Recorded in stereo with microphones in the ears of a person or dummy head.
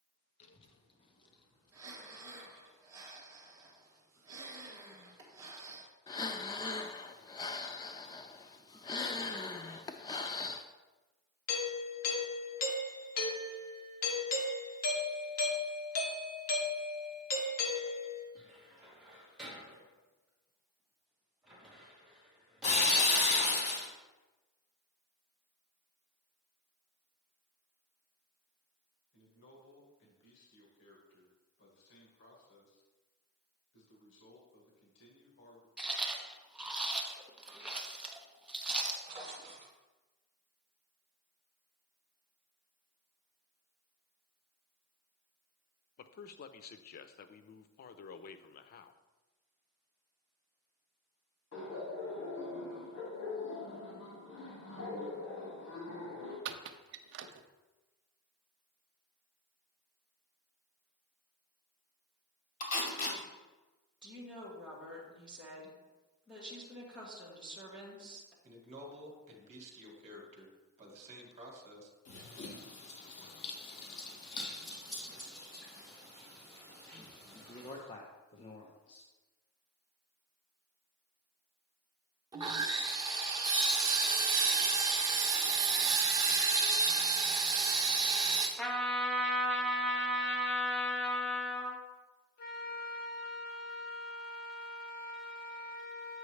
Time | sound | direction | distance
0.4 | a child speaking | 35° left (ahead or behind) | 0.9 m
1.7 | breathing | 20° right (ahead or behind) | 1.4 m
6.1 | breathing | 15° left (ahead or behind) | 0.5 m
11.5 | a doorbell | 50° left (ahead or behind) | 1.5 m
18.4 | a cupboard door | 5° right (ahead or behind) | 2.0 m
22.6 | breaking glass | 35° left (ahead or behind) | 1.4 m
29.1 | a man speaking | 65° left (ahead or behind) | 2.0 m
35.8 | chewing | 5° right (ahead or behind) | 0.8 m
39.1 | a drawer | 35° right (ahead or behind) | 2.5 m
46.0 | a man speaking | 50° left (ahead or behind) | 0.5 m
51.5 | laughter | 80° left | 1.9 m
56.5 | a squeak | 65° right (ahead or behind) | 0.6 m
62.6 | tape being pulled | 45° left (ahead or behind) | 2 m
64.0 | a woman speaking | 5° right (ahead or behind) | 2 m
68.4 | a man speaking | 40° right (ahead or behind) | 1.9 m
72.0 | running footsteps | 45° left (ahead or behind) | 1.7 m
77.5 | a man speaking | 30° left (ahead or behind) | 0.8 m
82.3 | sawing | 15° right (ahead or behind) | 0.6 m
88.6 | a trumpet | 5° left (ahead or behind) | 1.2 m
92.4 | a flute | 40° left (ahead or behind) | 0.5 m